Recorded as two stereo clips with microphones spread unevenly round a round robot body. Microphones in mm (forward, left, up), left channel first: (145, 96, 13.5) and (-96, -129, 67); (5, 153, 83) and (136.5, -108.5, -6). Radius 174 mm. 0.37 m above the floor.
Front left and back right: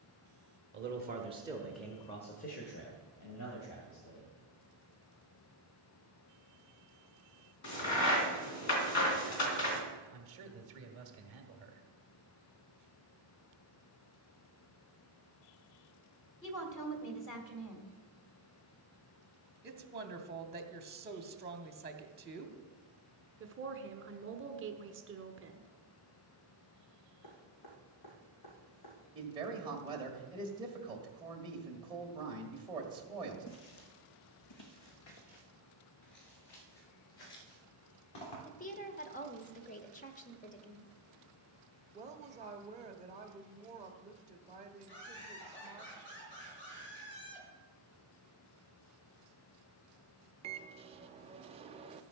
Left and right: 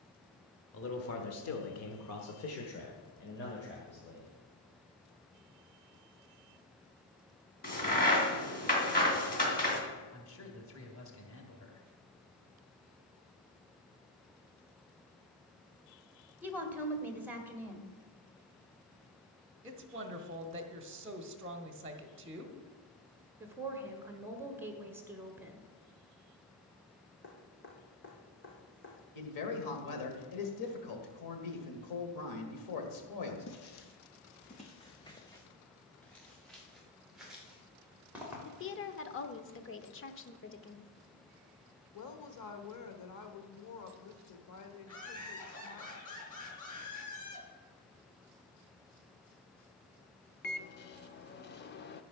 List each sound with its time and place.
0.7 s a man speaking: 170° left, 1.7 m; by 4.3 s 50° left, 3 m
7.6 s a crack: 50° left, 3 m
10.1 s a man speaking: 175° left, 1.9 m
16.4 s a woman speaking: 10° left, 2 m
19.6 s a woman speaking: 60° right, 1.0 m
23.4 s a woman speaking: 105° right, 1.3 m
27.2 s dripping: 65° left, 4.5 m
29.1 s a man speaking: 140° left, 1.8 m
33.5 s footsteps: 90° left, 1.4 m; by 38.4 s 25° left, 6 m
38.5 s a woman speaking: 70° left, 1.1 m
41.9 s a woman speaking: 150° left, 1.3 m
44.9 s laughter: 35° left, 6 m
50.4 s a microwave: 155° left, 0.6 m